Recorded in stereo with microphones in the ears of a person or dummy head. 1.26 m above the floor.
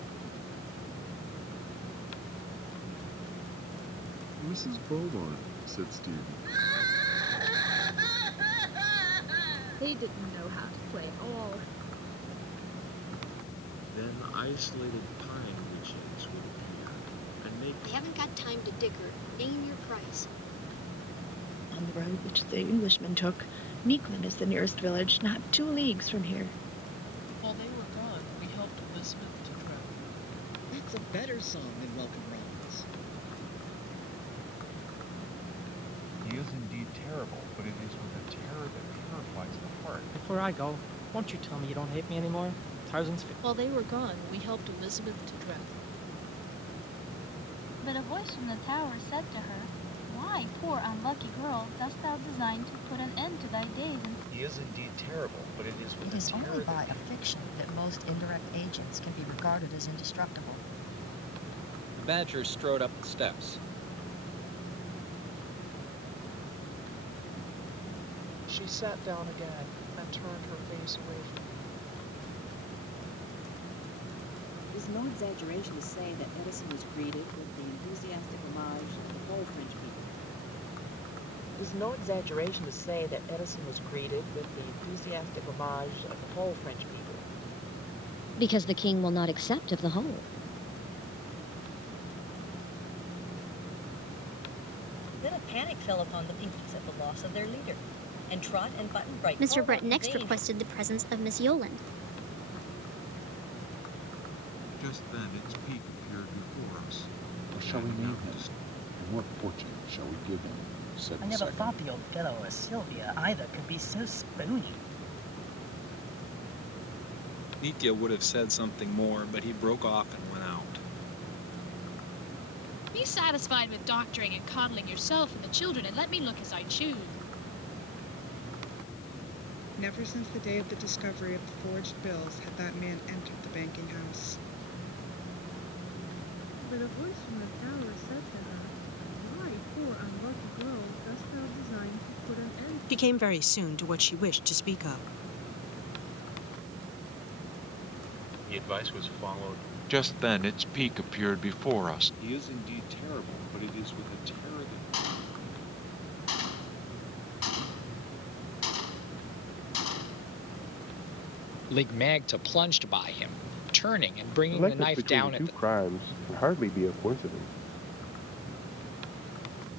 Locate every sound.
4.4 s a man speaking: 15° right (ahead or behind)
6.5 s crying: 15° right (ahead or behind)
9.8 s a woman speaking: 15° right (ahead or behind)
13.9 s a man speaking: 90° left
17.8 s a woman speaking: 80° left
21.7 s a woman speaking: 10° left (ahead or behind)
27.4 s a woman speaking: 65° left (ahead or behind)
30.7 s a man speaking: 45° left (ahead or behind)
36.2 s a man speaking: 5° right (ahead or behind)
40.1 s a man speaking: 5° left (ahead or behind)
43.4 s a woman speaking: 65° right (ahead or behind)
47.8 s a woman speaking: 25° left (ahead or behind)
54.3 s a man speaking: 15° right (ahead or behind)
56.0 s a woman speaking: 75° left (ahead or behind)
62.0 s a man speaking: 25° right (ahead or behind)
68.5 s a woman speaking: 25° right (ahead or behind)
74.7 s a woman speaking: 50° left (ahead or behind)
81.6 s a woman speaking: 15° left (ahead or behind)
88.4 s a woman speaking: 25° left (ahead or behind)
95.2 s a woman speaking: 40° left (ahead or behind)
99.4 s a woman speaking: 50° right (ahead or behind)
104.8 s a man speaking: 70° left (ahead or behind)
107.5 s a man speaking: 25° right (ahead or behind)
111.2 s a man speaking: 10° right (ahead or behind)
117.6 s a man speaking: 65° left (ahead or behind)
122.9 s a woman speaking: 70° left (ahead or behind)
129.8 s a woman speaking: 60° left (ahead or behind)
136.7 s a woman speaking: 85° left
142.9 s a woman speaking: 90° left
148.5 s a man speaking: centre (ahead or behind)
149.9 s a man speaking: 5° left (ahead or behind)
152.2 s a man speaking: 35° left (ahead or behind)
154.9 s a gunshot: 90° left
161.7 s a man speaking: 55° left (ahead or behind)
164.5 s a man speaking: 20° left (ahead or behind)